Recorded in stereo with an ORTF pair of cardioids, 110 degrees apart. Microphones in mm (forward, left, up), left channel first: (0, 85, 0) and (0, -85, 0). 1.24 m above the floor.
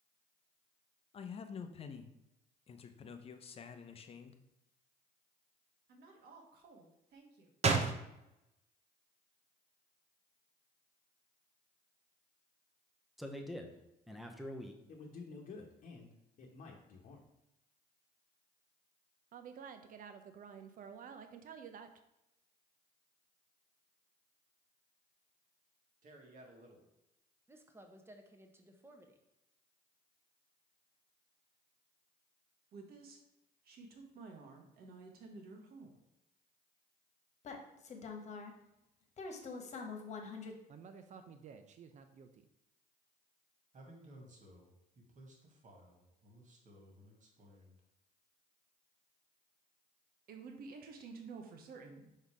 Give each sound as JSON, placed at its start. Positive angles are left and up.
{"t": 1.1, "sound": "a man speaking", "azimuth_deg": 35, "distance_m": 0.8}
{"t": 5.9, "sound": "a woman speaking", "azimuth_deg": -70, "distance_m": 1.5}
{"t": 7.6, "sound": "a door slam", "azimuth_deg": -40, "distance_m": 0.8}
{"t": 13.2, "sound": "a man speaking", "azimuth_deg": 0, "distance_m": 0.8}
{"t": 14.9, "sound": "a man speaking", "azimuth_deg": 50, "distance_m": 1.1}
{"t": 19.3, "sound": "a woman speaking", "azimuth_deg": -55, "distance_m": 0.7}
{"t": 26.0, "sound": "a man speaking", "azimuth_deg": -55, "distance_m": 1.7}
{"t": 27.5, "sound": "a woman speaking", "azimuth_deg": -15, "distance_m": 1.0}
{"t": 32.7, "sound": "a woman speaking", "azimuth_deg": -65, "distance_m": 1.5}
{"t": 37.4, "sound": "a woman speaking", "azimuth_deg": 40, "distance_m": 1.3}
{"t": 40.7, "sound": "a man speaking", "azimuth_deg": -45, "distance_m": 0.5}
{"t": 43.7, "sound": "a man speaking", "azimuth_deg": -50, "distance_m": 2.0}
{"t": 50.3, "sound": "a woman speaking", "azimuth_deg": -65, "distance_m": 1.0}